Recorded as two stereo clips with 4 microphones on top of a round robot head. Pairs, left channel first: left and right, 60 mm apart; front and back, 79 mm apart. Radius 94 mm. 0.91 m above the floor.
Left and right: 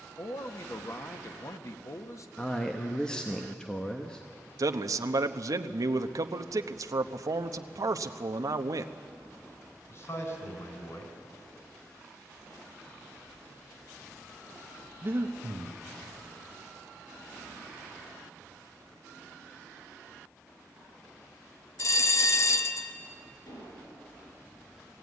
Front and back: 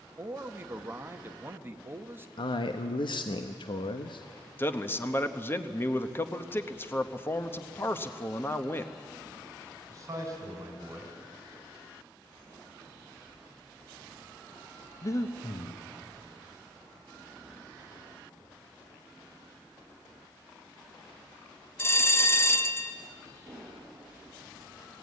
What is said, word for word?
Or we've arrived at one of the oldest. I am listening, Torres. Suddenly, somebody presented me with a couple of tickets for a performance of Parsifal, and I went. Precisely, my boy. Lupin.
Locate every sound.
0.2 s a man speaking: 120° left, 1.5 m
2.4 s a man speaking: 10° left, 0.9 m
4.6 s a man speaking: 65° right, 0.9 m
9.9 s a man speaking: 130° left, 4.5 m
15.0 s breathing: 40° right, 1.1 m
21.8 s a bell: 60° left, 1.0 m
23.5 s an explosion: 105° left, 8 m